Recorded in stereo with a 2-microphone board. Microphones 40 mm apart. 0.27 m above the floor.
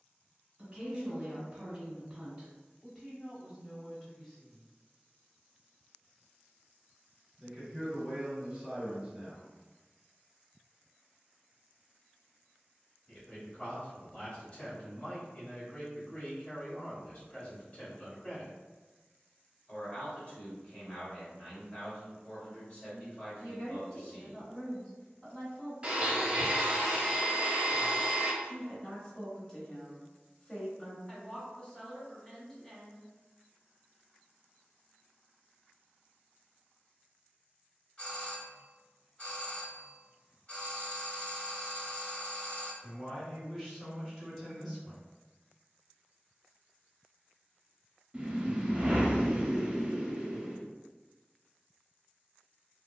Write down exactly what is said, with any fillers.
Occasionally I'm parking the punt. Utina was nowhere to be seen. They could hear the wailing of sirens now. The abated cost of the last attempt might, in a great degree, carry on this present attempt underground. Our altitude came out at nine thousand four hundred seventy-five feet above the sea. You're very particular about rooms, but my father... She had not spoken to him. Faith un... I walked the cellar from end to end. And why do you wish so much to attend this one?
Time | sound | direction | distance
0.6 | a woman speaking | 25° right (ahead or behind) | 1.7 m
2.8 | a woman speaking | 5° left (ahead or behind) | 0.9 m
7.4 | a man speaking | 25° right (ahead or behind) | 1.8 m
13.1 | a man speaking | 30° left (ahead or behind) | 1.3 m
19.7 | a man speaking | 35° left (ahead or behind) | 1.7 m
23.4 | a woman speaking | 15° left (ahead or behind) | 1.8 m
25.8 | a blender | 30° right (ahead or behind) | 1.0 m
28.4 | a woman speaking | 15° left (ahead or behind) | 0.9 m
31.1 | a woman speaking | 20° left (ahead or behind) | 1.7 m
38.0 | a doorbell | 25° left (ahead or behind) | 1.8 m
42.8 | a man speaking | 5° left (ahead or behind) | 1.8 m
48.1 | a whoosh | 25° right (ahead or behind) | 0.6 m